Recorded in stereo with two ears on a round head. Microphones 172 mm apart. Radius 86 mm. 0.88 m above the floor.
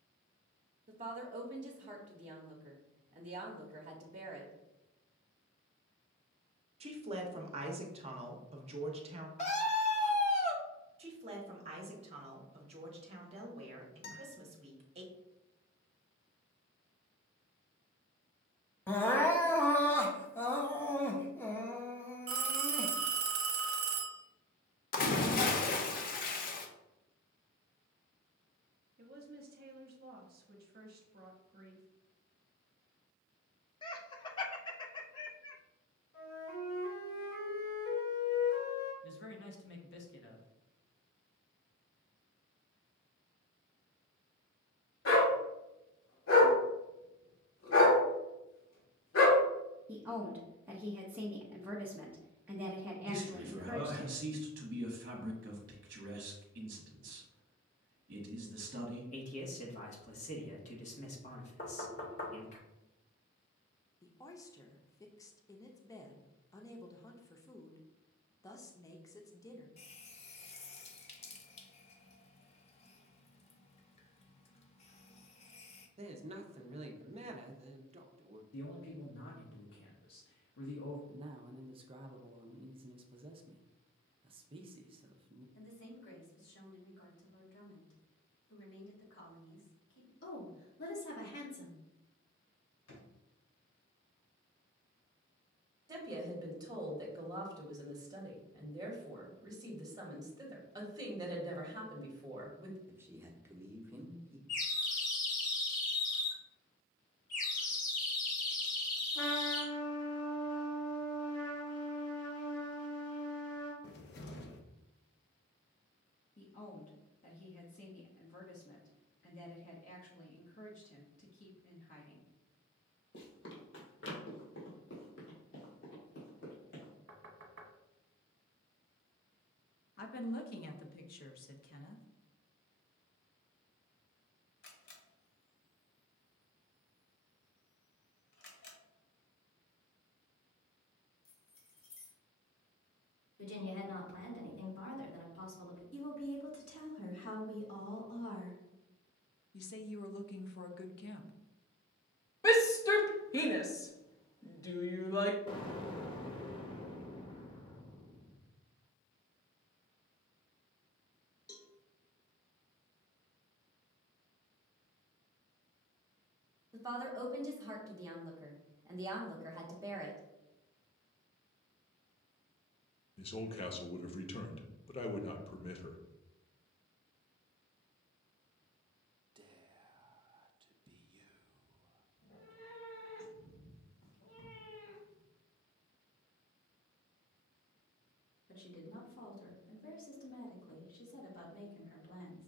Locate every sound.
0.9 s a woman speaking: 40° right (ahead or behind), 0.7 m
6.8 s a woman speaking: 30° right (ahead or behind), 0.8 m
9.4 s a scream: 35° left (ahead or behind), 1.1 m
11.0 s a woman speaking: 30° right (ahead or behind), 1.2 m
14.0 s a guitar: 55° left (ahead or behind), 0.8 m
18.9 s crying: 10° left (ahead or behind), 0.8 m
22.3 s a phone ringing: 50° right (ahead or behind), 1.0 m
24.9 s a splash: 50° left (ahead or behind), 0.7 m
29.0 s a woman speaking: 50° right (ahead or behind), 1.0 m
33.8 s laughter: 25° left (ahead or behind), 0.6 m
36.1 s a flute: 80° left, 2.5 m
39.0 s a man speaking: 60° left (ahead or behind), 0.9 m
45.0 s a dog barking: 75° left (ahead or behind), 1.6 m
49.9 s a woman speaking: 10° right (ahead or behind), 0.7 m
53.1 s a man speaking: 50° right (ahead or behind), 1.1 m
59.1 s a man speaking: 40° left (ahead or behind), 1.3 m
61.6 s knocking: 45° left (ahead or behind), 1.4 m
64.0 s a woman speaking: 20° left (ahead or behind), 0.7 m
69.8 s a running tap: 35° left (ahead or behind), 0.7 m
76.0 s a man speaking: 35° right (ahead or behind), 0.6 m
78.5 s a man speaking: 65° left (ahead or behind), 0.8 m
81.1 s a man speaking: 30° right (ahead or behind), 0.6 m
85.5 s a woman speaking: 70° left (ahead or behind), 2 m
90.2 s a woman speaking: 55° left (ahead or behind), 1.9 m
92.9 s a drawer: 85° left, 2.5 m
95.9 s a woman speaking: 20° right (ahead or behind), 1.2 m
102.9 s a man speaking: 10° right (ahead or behind), 0.8 m
104.5 s a bird: 40° left (ahead or behind), 1.1 m
109.2 s a trumpet: 85° left, 1.2 m
113.8 s a cupboard door: 55° left (ahead or behind), 0.6 m
116.4 s a woman speaking: 40° left (ahead or behind), 1.0 m
123.1 s running footsteps: 60° left (ahead or behind), 1.7 m
127.1 s knocking: 60° right (ahead or behind), 0.9 m
130.0 s a woman speaking: 50° left (ahead or behind), 0.7 m
134.6 s a camera shutter: 65° left (ahead or behind), 1.4 m
141.2 s keys jangling: 75° left (ahead or behind), 1.7 m
143.4 s a woman speaking: 75° left (ahead or behind), 2.5 m
145.9 s a woman speaking: 35° left (ahead or behind), 1.9 m
149.5 s a woman speaking: 55° left (ahead or behind), 0.6 m
152.4 s a shout: 15° left (ahead or behind), 0.7 m
155.5 s an explosion: 30° left (ahead or behind), 0.7 m
161.5 s a cowbell: 20° left (ahead or behind), 0.6 m
166.7 s a woman speaking: 20° right (ahead or behind), 0.9 m
173.2 s a man speaking: 30° left (ahead or behind), 0.6 m
179.3 s whispering: 25° right (ahead or behind), 0.5 m
182.2 s a cat meowing: 70° left (ahead or behind), 1.2 m
188.5 s a woman speaking: 45° left (ahead or behind), 1.6 m